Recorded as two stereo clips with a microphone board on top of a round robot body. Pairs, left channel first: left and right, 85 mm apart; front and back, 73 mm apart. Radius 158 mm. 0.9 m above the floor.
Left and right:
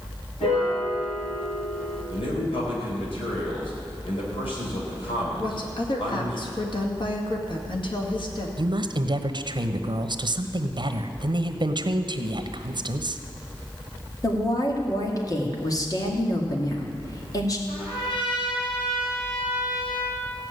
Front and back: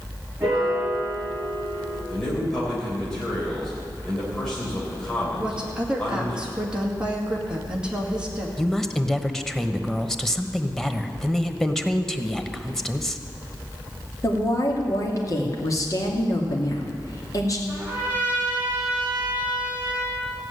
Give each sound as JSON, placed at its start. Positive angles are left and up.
{"t": 0.4, "sound": "a piano", "azimuth_deg": 105, "distance_m": 5.0}
{"t": 2.1, "sound": "a man speaking", "azimuth_deg": 85, "distance_m": 4.0}
{"t": 5.4, "sound": "a woman speaking", "azimuth_deg": 100, "distance_m": 2.5}
{"t": 8.6, "sound": "a woman speaking", "azimuth_deg": -85, "distance_m": 1.2}
{"t": 14.2, "sound": "a woman speaking", "azimuth_deg": 45, "distance_m": 2.0}
{"t": 17.7, "sound": "a trumpet", "azimuth_deg": 115, "distance_m": 3.5}